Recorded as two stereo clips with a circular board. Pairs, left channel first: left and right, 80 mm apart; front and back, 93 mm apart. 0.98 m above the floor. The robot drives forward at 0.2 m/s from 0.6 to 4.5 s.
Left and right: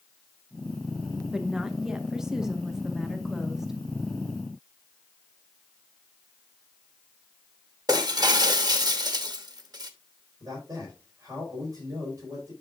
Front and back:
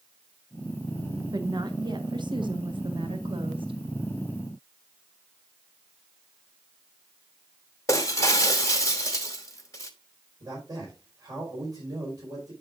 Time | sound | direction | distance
1.3 | a woman speaking | 170° right | 0.6 m
7.9 | breaking glass | 55° right | 1.0 m
10.4 | a man speaking | 135° right | 4 m